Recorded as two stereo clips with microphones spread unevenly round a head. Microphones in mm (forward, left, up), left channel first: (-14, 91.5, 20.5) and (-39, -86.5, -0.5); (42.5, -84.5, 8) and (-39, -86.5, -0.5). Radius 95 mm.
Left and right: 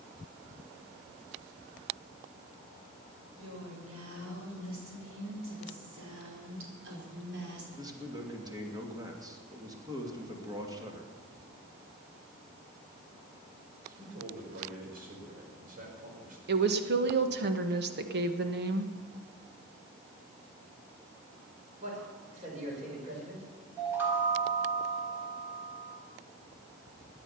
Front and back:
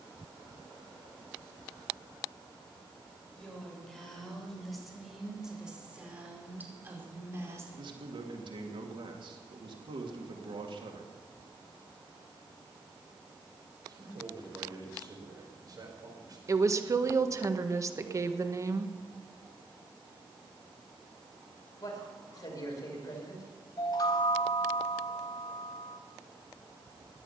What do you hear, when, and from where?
3.4 s a woman speaking: 75° right, 6.5 m; by 7.7 s 125° right, 4.5 m
7.8 s a man speaking: 165° right, 2.5 m
13.9 s a man speaking: 140° right, 4.5 m
16.5 s a woman speaking: 125° right, 1.3 m
21.8 s a man speaking: 40° right, 5 m
23.8 s a chime: 15° right, 1.5 m